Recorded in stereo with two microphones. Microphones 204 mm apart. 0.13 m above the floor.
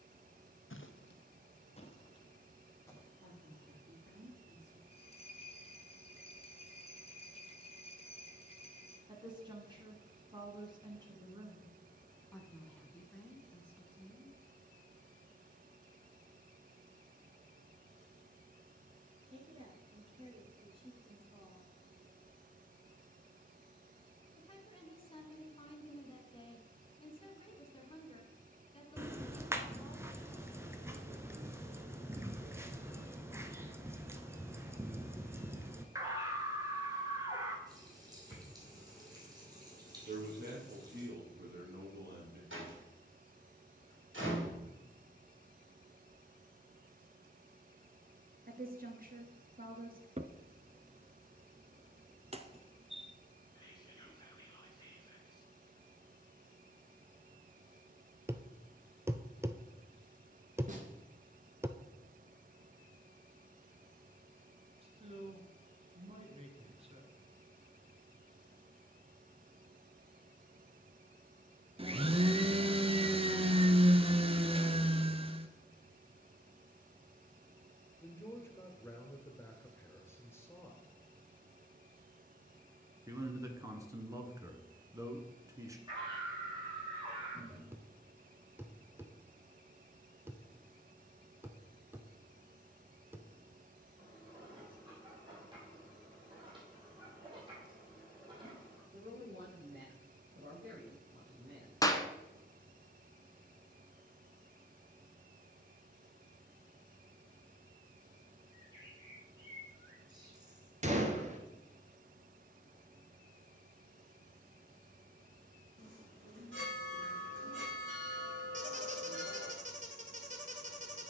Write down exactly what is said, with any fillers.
At this juncture, followers enter the room. "Are you happy, friend?" asked the king. "Take it up and carry it to the chieftain's hall." The hunter and his son did find dinner that day, and so great was their hunger that the little pig got lost. There was ample field for their noble ambition. At this juncture, followers. Still, you might make an exception. When George got round at the back of Harrison saw it. He learned that Constance loved her, though to be sure. The really wanted man, the barbarian wanted man.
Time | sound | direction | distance
0.7 | footsteps | 85° left | 1.0 m
3.2 | a woman speaking | 55° right (ahead or behind) | 3 m
4.9 | a bell | 30° left (ahead or behind) | 0.8 m
9.1 | a woman speaking | 20° right (ahead or behind) | 1.7 m
12.3 | a woman speaking | 10° left (ahead or behind) | 1.8 m
19.3 | a woman speaking | 30° right (ahead or behind) | 2 m
24.4 | a woman speaking | 25° left (ahead or behind) | 1.6 m
29.0 | ticking | 15° right (ahead or behind) | 0.9 m
36.0 | a scream | 15° right (ahead or behind) | 2 m
37.7 | a running tap | 20° right (ahead or behind) | 3 m
40.1 | a man speaking | 55° right (ahead or behind) | 3.5 m
42.5 | a door slam | 75° right (ahead or behind) | 3.5 m
48.5 | a woman speaking | 45° right (ahead or behind) | 1.6 m
50.2 | a crack | 30° right (ahead or behind) | 0.6 m
53.5 | whispering | 20° left (ahead or behind) | 1.4 m
58.3 | a thud | 15° right (ahead or behind) | 0.6 m
60.7 | a snare drum | 40° right (ahead or behind) | 2 m
64.8 | a man speaking | 30° right (ahead or behind) | 1.8 m
71.8 | a blender | 30° right (ahead or behind) | 0.6 m
78.0 | a man speaking | 10° left (ahead or behind) | 1.8 m
83.1 | a man speaking | 15° right (ahead or behind) | 1.1 m
85.9 | a scream | 20° right (ahead or behind) | 5.5 m
87.7 | a thud | 10° right (ahead or behind) | 0.7 m
94.0 | dishes clattering | 25° right (ahead or behind) | 3.5 m
98.9 | a man speaking | 75° right (ahead or behind) | 5 m
101.8 | a clap | 15° left (ahead or behind) | 0.9 m
108.5 | a bird | 20° right (ahead or behind) | 3 m
110.8 | a gunshot | 35° right (ahead or behind) | 1.2 m
115.8 | a chime | 70° right (ahead or behind) | 5.5 m
118.5 | a squeak | 35° right (ahead or behind) | 1.3 m